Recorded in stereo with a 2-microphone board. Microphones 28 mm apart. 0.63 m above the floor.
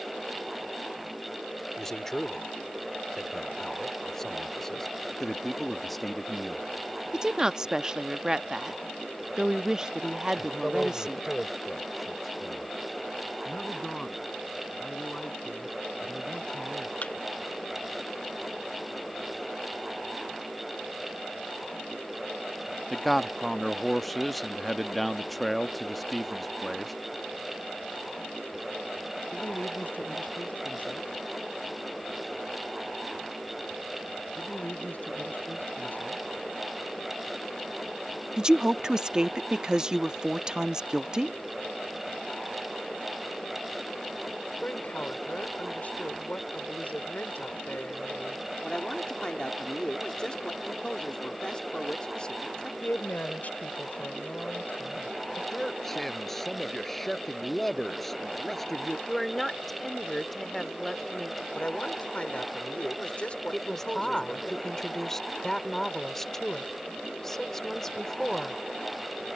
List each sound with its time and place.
1.8 s a man speaking: 15° left (ahead or behind)
5.2 s a man speaking: 5° left (ahead or behind)
7.1 s a woman speaking: 25° right (ahead or behind)
10.4 s a man speaking: centre (ahead or behind)
13.4 s a man speaking: 25° left (ahead or behind)
17.0 s a thud: 55° left (ahead or behind)
22.9 s a man speaking: centre (ahead or behind)
29.3 s a man speaking: 85° left
34.4 s a man speaking: 65° left (ahead or behind)
38.4 s a woman speaking: 25° right (ahead or behind)
44.6 s a woman speaking: 65° left (ahead or behind)
48.6 s a man speaking: 30° left (ahead or behind)
52.8 s a woman speaking: 75° left (ahead or behind)
55.5 s a man speaking: 10° left (ahead or behind)
59.1 s a woman speaking: 5° left (ahead or behind)
61.5 s a man speaking: 45° left (ahead or behind)
63.5 s a woman speaking: 15° left (ahead or behind)